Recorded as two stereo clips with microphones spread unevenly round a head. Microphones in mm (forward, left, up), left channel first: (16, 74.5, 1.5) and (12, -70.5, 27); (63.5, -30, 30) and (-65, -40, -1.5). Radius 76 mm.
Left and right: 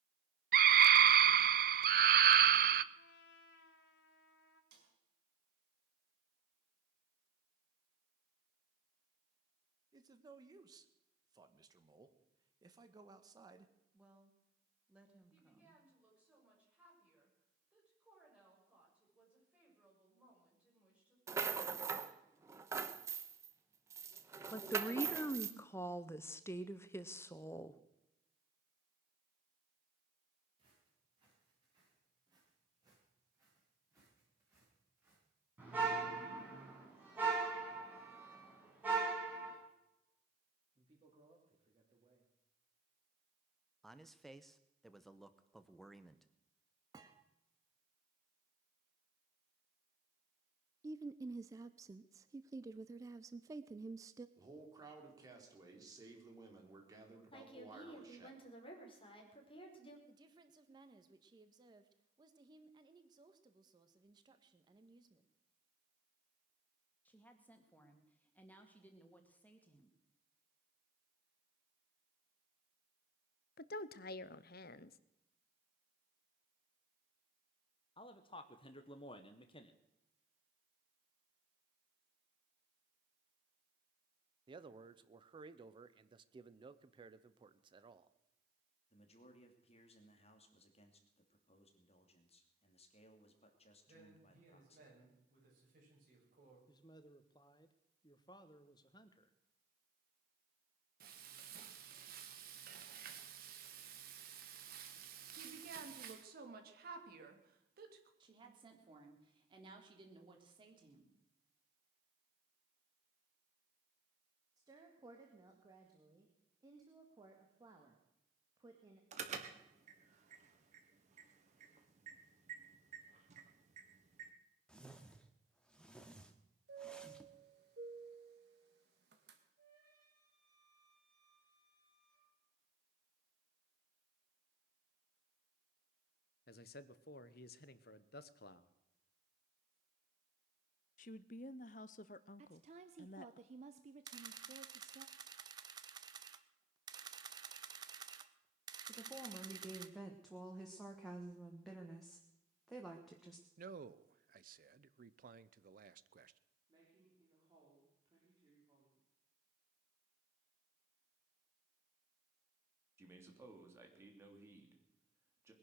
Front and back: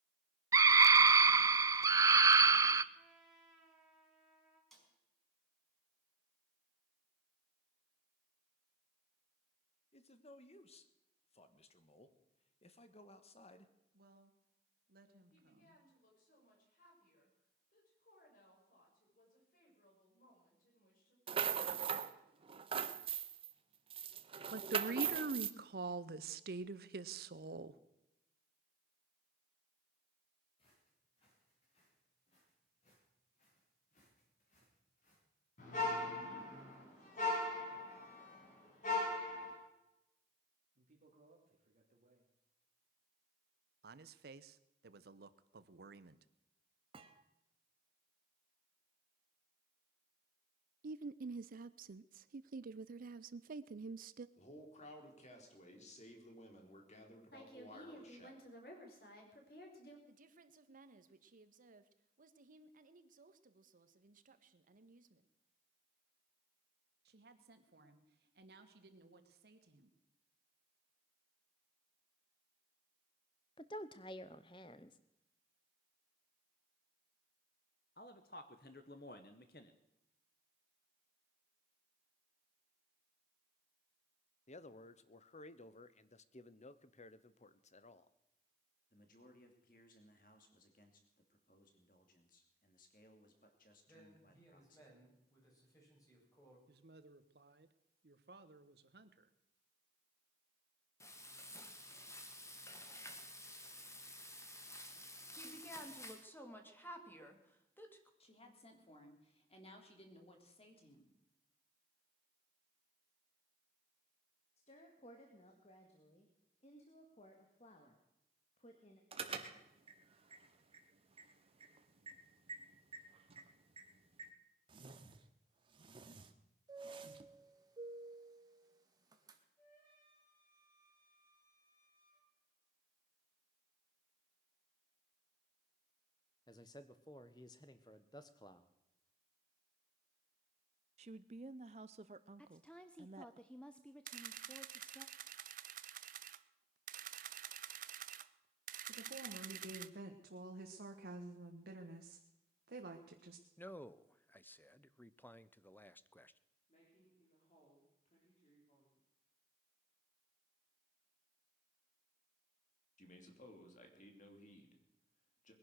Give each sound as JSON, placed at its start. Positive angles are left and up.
{"t": 0.5, "sound": "a scream", "azimuth_deg": -105, "distance_m": 0.9}
{"t": 2.9, "sound": "a trumpet", "azimuth_deg": 100, "distance_m": 1.9}
{"t": 4.7, "sound": "a snare drum", "azimuth_deg": -80, "distance_m": 5.5}
{"t": 9.9, "sound": "a man speaking", "azimuth_deg": -30, "distance_m": 1.6}
{"t": 13.9, "sound": "a woman speaking", "azimuth_deg": -175, "distance_m": 2.5}
{"t": 15.3, "sound": "a woman speaking", "azimuth_deg": -10, "distance_m": 7.0}
{"t": 21.3, "sound": "a rattle", "azimuth_deg": -135, "distance_m": 0.8}
{"t": 24.5, "sound": "a woman speaking", "azimuth_deg": 165, "distance_m": 0.9}
{"t": 30.6, "sound": "footsteps", "azimuth_deg": -40, "distance_m": 10.0}
{"t": 35.6, "sound": "a car horn", "azimuth_deg": -15, "distance_m": 7.0}
{"t": 40.8, "sound": "a man speaking", "azimuth_deg": -150, "distance_m": 3.0}
{"t": 43.8, "sound": "a man speaking", "azimuth_deg": 180, "distance_m": 1.0}
{"t": 46.9, "sound": "a thud", "azimuth_deg": -130, "distance_m": 1.2}
{"t": 50.8, "sound": "a woman speaking", "azimuth_deg": -155, "distance_m": 0.6}
{"t": 54.4, "sound": "a man speaking", "azimuth_deg": -25, "distance_m": 4.0}
{"t": 57.3, "sound": "a woman speaking", "azimuth_deg": 30, "distance_m": 4.5}
{"t": 60.1, "sound": "a woman speaking", "azimuth_deg": -150, "distance_m": 1.5}
{"t": 67.0, "sound": "a woman speaking", "azimuth_deg": 170, "distance_m": 2.0}
{"t": 73.6, "sound": "a woman speaking", "azimuth_deg": 65, "distance_m": 0.8}
{"t": 78.0, "sound": "a man speaking", "azimuth_deg": 30, "distance_m": 1.2}
{"t": 84.5, "sound": "a man speaking", "azimuth_deg": -30, "distance_m": 1.0}
{"t": 88.9, "sound": "a man speaking", "azimuth_deg": 40, "distance_m": 2.5}
{"t": 93.9, "sound": "a man speaking", "azimuth_deg": -60, "distance_m": 9.0}
{"t": 96.7, "sound": "a man speaking", "azimuth_deg": 155, "distance_m": 1.2}
{"t": 101.0, "sound": "frying", "azimuth_deg": -65, "distance_m": 2.0}
{"t": 105.4, "sound": "a woman speaking", "azimuth_deg": -70, "distance_m": 3.0}
{"t": 108.2, "sound": "a woman speaking", "azimuth_deg": -35, "distance_m": 3.5}
{"t": 114.6, "sound": "a woman speaking", "azimuth_deg": -30, "distance_m": 2.0}
{"t": 119.1, "sound": "an alarm", "azimuth_deg": -140, "distance_m": 2.0}
{"t": 124.7, "sound": "a whoosh", "azimuth_deg": -170, "distance_m": 1.2}
{"t": 126.7, "sound": "a chime", "azimuth_deg": -110, "distance_m": 2.0}
{"t": 129.6, "sound": "a flute", "azimuth_deg": -70, "distance_m": 9.5}
{"t": 136.5, "sound": "a man speaking", "azimuth_deg": 65, "distance_m": 1.0}
{"t": 141.0, "sound": "a woman speaking", "azimuth_deg": 130, "distance_m": 0.5}
{"t": 142.4, "sound": "a woman speaking", "azimuth_deg": -65, "distance_m": 0.8}
{"t": 144.1, "sound": "a camera shutter", "azimuth_deg": -155, "distance_m": 0.7}
{"t": 148.9, "sound": "a woman speaking", "azimuth_deg": 180, "distance_m": 1.4}
{"t": 153.6, "sound": "a man speaking", "azimuth_deg": -65, "distance_m": 0.8}
{"t": 156.7, "sound": "a woman speaking", "azimuth_deg": -30, "distance_m": 4.5}
{"t": 163.0, "sound": "a man speaking", "azimuth_deg": -20, "distance_m": 3.5}